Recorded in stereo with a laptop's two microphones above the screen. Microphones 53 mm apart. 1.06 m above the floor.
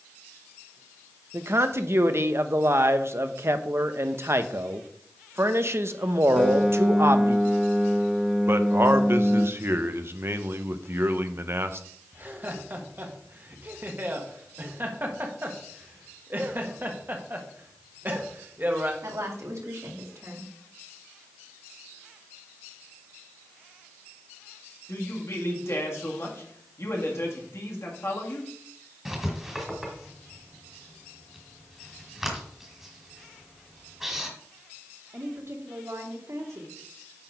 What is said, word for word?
The contiguity of the lives of Kepler and Tycho furnishes a moral too obvious. But our business here is mainly with the early monastics. Yeah. Yeah, right. At last it was Cruikshank's turn. Do you really dare so much? You and the dirty thieves that follow you? Any particular line you fancy?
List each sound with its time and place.
1.3 s a man speaking: 55° right (ahead or behind), 0.8 m
6.4 s a piano: centre (ahead or behind), 0.6 m
8.5 s a man speaking: 50° right (ahead or behind), 0.7 m
12.1 s laughter: 40° right (ahead or behind), 1.2 m
19.0 s a woman speaking: 75° right (ahead or behind), 2 m
24.9 s a man speaking: 60° left (ahead or behind), 1.9 m
29.1 s writing: 10° right (ahead or behind), 1.7 m
35.1 s a woman speaking: 65° right (ahead or behind), 2 m